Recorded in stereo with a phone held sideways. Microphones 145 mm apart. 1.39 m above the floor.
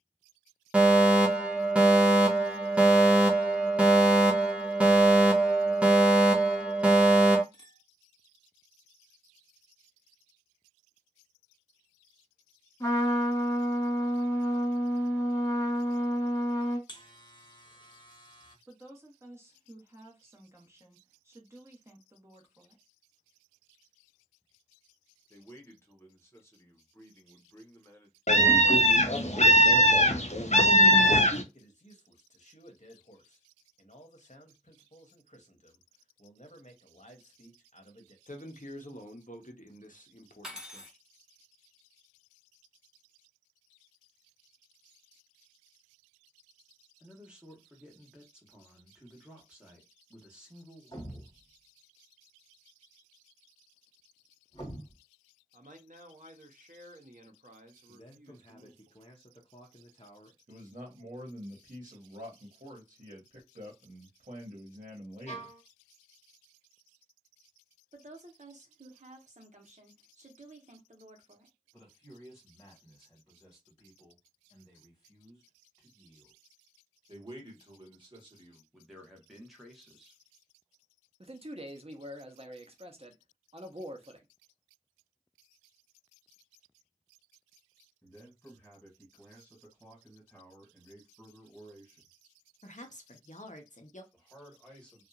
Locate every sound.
0.7 s a fire alarm: 10° right (ahead or behind), 0.7 m
7.5 s a clink: 45° right (ahead or behind), 1.8 m
12.8 s a trumpet: 15° left (ahead or behind), 1.8 m
16.9 s a buzzer: 35° left (ahead or behind), 0.6 m
18.7 s a woman speaking: 20° right (ahead or behind), 1.1 m
25.3 s a man speaking: 20° left (ahead or behind), 1.0 m
28.3 s a scream: 55° left (ahead or behind), 0.6 m
31.5 s a man speaking: 60° left (ahead or behind), 0.9 m
38.3 s a man speaking: 70° left (ahead or behind), 0.6 m
40.4 s cutlery clinking: 5° right (ahead or behind), 0.6 m
47.0 s a man speaking: 5° right (ahead or behind), 1.2 m
50.9 s a thud: 35° left (ahead or behind), 1.2 m
55.5 s a man speaking: 75° right (ahead or behind), 0.8 m
57.9 s a man speaking: 45° left (ahead or behind), 0.6 m
60.5 s a man speaking: 70° right (ahead or behind), 1.0 m
65.3 s a violin: 55° left (ahead or behind), 0.6 m
67.9 s a woman speaking: 60° right (ahead or behind), 0.9 m
71.7 s a man speaking: centre (ahead or behind), 1.6 m
77.1 s a man speaking: 35° right (ahead or behind), 1.4 m
78.7 s a man speaking: centre (ahead or behind), 1.0 m
81.2 s a man speaking: 45° right (ahead or behind), 0.6 m
88.0 s a man speaking: 10° left (ahead or behind), 1.8 m
92.6 s a woman speaking: 65° left (ahead or behind), 0.5 m
94.1 s a man speaking: 10° left (ahead or behind), 1.4 m